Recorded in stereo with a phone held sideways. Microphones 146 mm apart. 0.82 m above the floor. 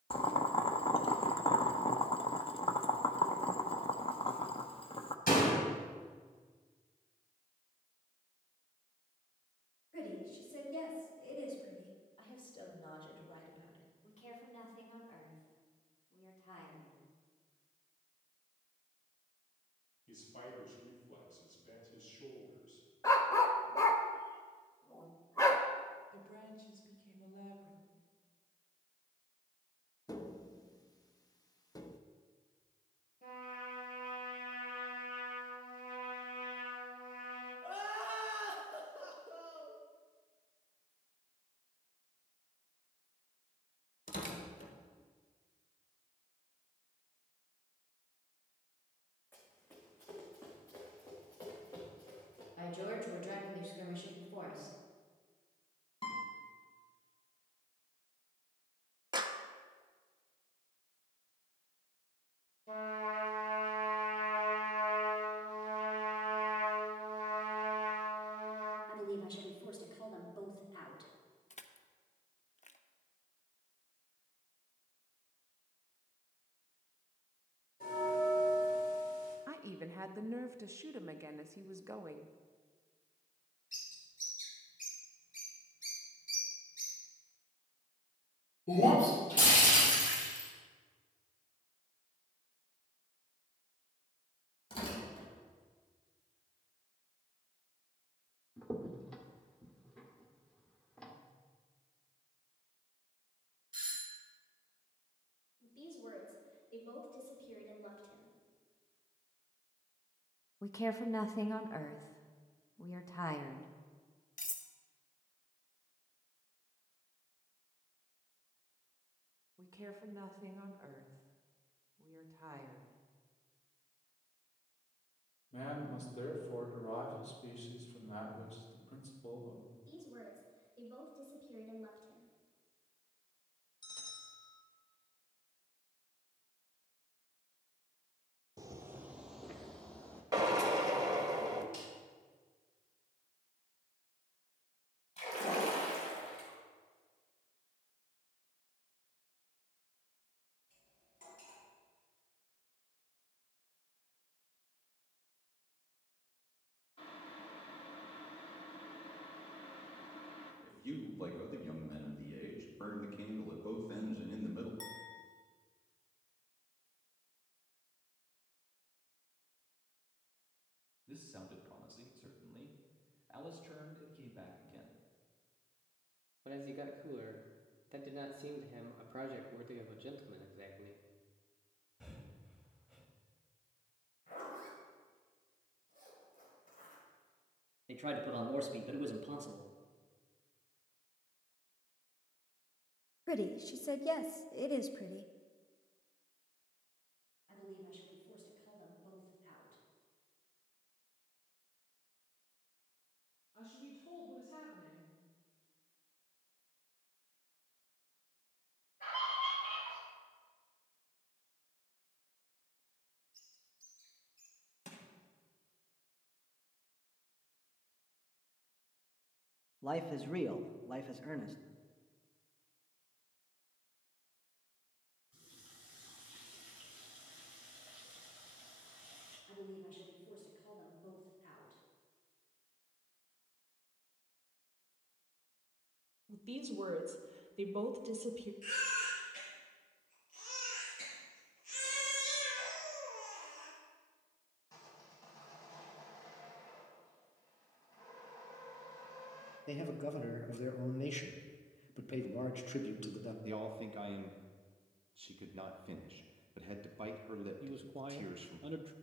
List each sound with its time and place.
0.1 s boiling: 40° left (ahead or behind), 0.6 m
5.3 s a door slam: 80° left, 3.5 m
9.9 s a woman speaking: 80° left, 4 m
12.2 s a woman speaking: 35° left (ahead or behind), 2.5 m
14.0 s a woman speaking: 50° left (ahead or behind), 2.5 m
20.1 s a man speaking: 60° left (ahead or behind), 4.5 m
23.0 s a dog barking: 20° left (ahead or behind), 1.0 m
26.1 s a woman speaking: 70° left (ahead or behind), 1.9 m
30.1 s tapping: 25° left (ahead or behind), 0.6 m
33.2 s a trumpet: 75° left (ahead or behind), 4 m
37.6 s crying: 10° right (ahead or behind), 1.8 m
44.1 s tearing paper: 65° left (ahead or behind), 1.5 m
49.3 s running footsteps: 15° left (ahead or behind), 3.5 m; by 52.5 s 30° left (ahead or behind), 5 m
52.6 s a woman speaking: 70° left (ahead or behind), 2.5 m
56.0 s a guitar: 40° left (ahead or behind), 3 m
59.1 s a clap: 30° right (ahead or behind), 0.7 m
62.7 s a trumpet: 60° left (ahead or behind), 2 m
68.9 s a woman speaking: 25° left (ahead or behind), 2.5 m
71.5 s crushing: 55° left (ahead or behind), 0.5 m
77.8 s a bell: 80° left, 3 m
79.5 s a woman speaking: 20° right (ahead or behind), 0.5 m
83.7 s a bird: 65° left (ahead or behind), 3 m
88.7 s breaking glass: 65° left (ahead or behind), 4.5 m
94.7 s tearing paper: 40° left (ahead or behind), 4 m
98.6 s a crack: 5° left (ahead or behind), 1.2 m
103.7 s a doorbell: 30° right (ahead or behind), 1.0 m
105.6 s a woman speaking: 75° left (ahead or behind), 3.5 m
110.6 s a woman speaking: 20° left (ahead or behind), 0.6 m
114.4 s cutlery clinking: 65° left (ahead or behind), 0.7 m
119.6 s a woman speaking: 20° right (ahead or behind), 0.9 m
125.5 s a man speaking: 50° left (ahead or behind), 2.5 m
129.7 s a woman speaking: 20° right (ahead or behind), 3.5 m
133.8 s a bell: 30° left (ahead or behind), 1.5 m
138.6 s footsteps: 25° right (ahead or behind), 0.9 m; by 140.2 s 10° left (ahead or behind), 1.4 m
140.3 s a drill: 25° right (ahead or behind), 1.0 m
141.7 s a snare drum: 65° left (ahead or behind), 4 m
145.2 s a splash: 50° left (ahead or behind), 3 m
150.7 s cutlery clinking: 75° left (ahead or behind), 5 m
157.0 s boiling: 40° left (ahead or behind), 1.4 m
160.6 s a man speaking: 20° left (ahead or behind), 1.8 m
164.8 s a clink: 30° left (ahead or behind), 1.2 m
171.1 s a man speaking: 10° right (ahead or behind), 1.6 m
176.4 s a man speaking: 45° right (ahead or behind), 0.7 m
182.0 s breathing: centre (ahead or behind), 1.4 m
184.3 s a zipper: 70° left (ahead or behind), 3 m
187.9 s a man speaking: 50° right (ahead or behind), 1.2 m
193.3 s a woman speaking: 25° left (ahead or behind), 0.5 m
197.5 s a woman speaking: 65° left (ahead or behind), 4 m
203.5 s a woman speaking: 45° left (ahead or behind), 1.9 m
209.0 s a scream: 80° left, 5 m
213.3 s a bird: 20° right (ahead or behind), 5.5 m
214.8 s crushing: 55° left (ahead or behind), 1.2 m
219.8 s a man speaking: 5° left (ahead or behind), 0.7 m
225.3 s a running tap: 10° right (ahead or behind), 4 m
229.5 s a woman speaking: 65° left (ahead or behind), 1.7 m
236.3 s a woman speaking: 45° right (ahead or behind), 0.9 m
238.6 s a baby crying: 60° left (ahead or behind), 5 m
244.7 s sawing: 25° left (ahead or behind), 2.5 m
249.7 s a man speaking: 50° left (ahead or behind), 1.0 m
253.4 s a man speaking: 40° right (ahead or behind), 0.7 m
257.6 s a man speaking: 40° right (ahead or behind), 0.5 m